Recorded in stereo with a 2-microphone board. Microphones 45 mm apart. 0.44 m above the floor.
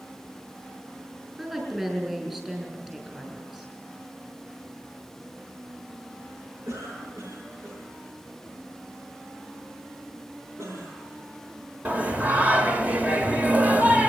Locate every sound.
1.4 s a woman speaking: 10° right (ahead or behind), 8.5 m
6.7 s a cough: 70° right (ahead or behind), 7.5 m
11.8 s singing: 30° right (ahead or behind), 2.0 m